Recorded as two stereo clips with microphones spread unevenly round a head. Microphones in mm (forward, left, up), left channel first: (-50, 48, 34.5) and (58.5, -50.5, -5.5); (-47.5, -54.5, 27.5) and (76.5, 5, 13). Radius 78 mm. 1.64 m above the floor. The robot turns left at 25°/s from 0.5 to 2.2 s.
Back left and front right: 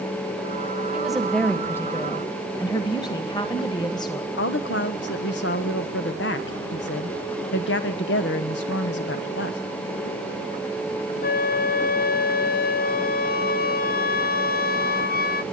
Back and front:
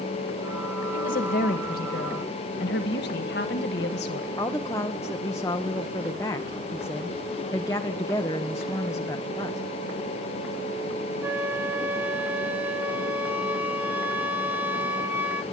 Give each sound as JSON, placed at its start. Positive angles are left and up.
{"t": 0.9, "sound": "a woman speaking", "azimuth_deg": -130, "distance_m": 1.8}
{"t": 4.4, "sound": "a woman speaking", "azimuth_deg": 130, "distance_m": 1.1}
{"t": 11.2, "sound": "a flute", "azimuth_deg": 105, "distance_m": 0.8}